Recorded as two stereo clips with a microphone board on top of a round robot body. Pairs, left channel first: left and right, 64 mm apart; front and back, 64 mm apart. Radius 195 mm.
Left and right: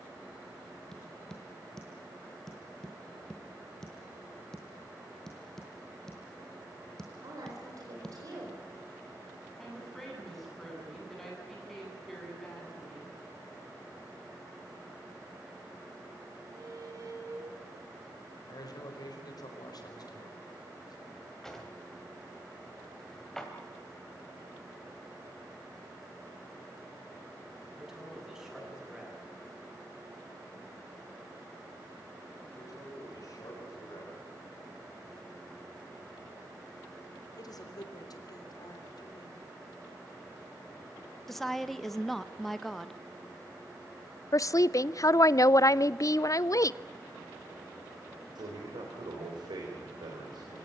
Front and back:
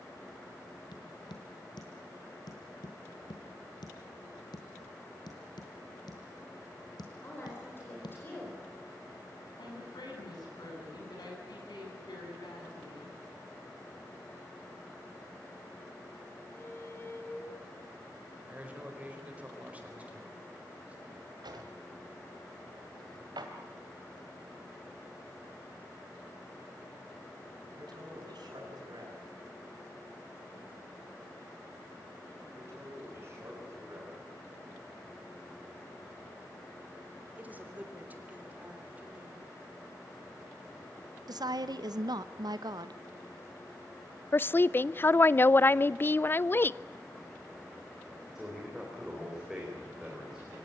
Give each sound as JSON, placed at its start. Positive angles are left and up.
{"t": 0.9, "sound": "tapping", "azimuth_deg": 10, "distance_m": 0.7}
{"t": 7.2, "sound": "a woman speaking", "azimuth_deg": -60, "distance_m": 5.0}
{"t": 9.6, "sound": "a woman speaking", "azimuth_deg": 5, "distance_m": 9.0}
{"t": 16.5, "sound": "a squeak", "azimuth_deg": -55, "distance_m": 3.0}
{"t": 18.5, "sound": "a man speaking", "azimuth_deg": 110, "distance_m": 4.5}
{"t": 21.1, "sound": "a drawer", "azimuth_deg": 175, "distance_m": 2.0}
{"t": 27.8, "sound": "a man speaking", "azimuth_deg": -170, "distance_m": 7.5}
{"t": 32.5, "sound": "a man speaking", "azimuth_deg": 130, "distance_m": 5.0}
{"t": 37.4, "sound": "a woman speaking", "azimuth_deg": 115, "distance_m": 3.0}
{"t": 41.3, "sound": "a woman speaking", "azimuth_deg": 175, "distance_m": 0.9}
{"t": 44.3, "sound": "a woman speaking", "azimuth_deg": 55, "distance_m": 0.6}
{"t": 48.4, "sound": "a man speaking", "azimuth_deg": -95, "distance_m": 4.0}